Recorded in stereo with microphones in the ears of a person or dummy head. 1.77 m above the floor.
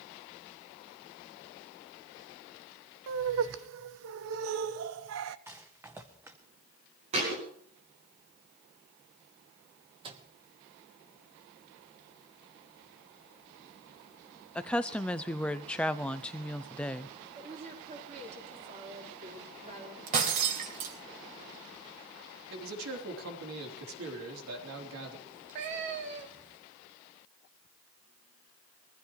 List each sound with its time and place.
3.1 s laughter: 70° right (ahead or behind), 0.8 m
5.5 s a rattle: 5° right (ahead or behind), 0.9 m
7.1 s a thud: 35° right (ahead or behind), 5 m
10.0 s a microwave: 30° right (ahead or behind), 1.3 m
14.6 s a woman speaking: 5° left (ahead or behind), 0.5 m
17.4 s a woman speaking: 40° right (ahead or behind), 4 m
20.1 s breaking glass: 45° right (ahead or behind), 3 m
22.5 s a man speaking: 85° right, 3.5 m
25.3 s a cat meowing: 30° right (ahead or behind), 1.1 m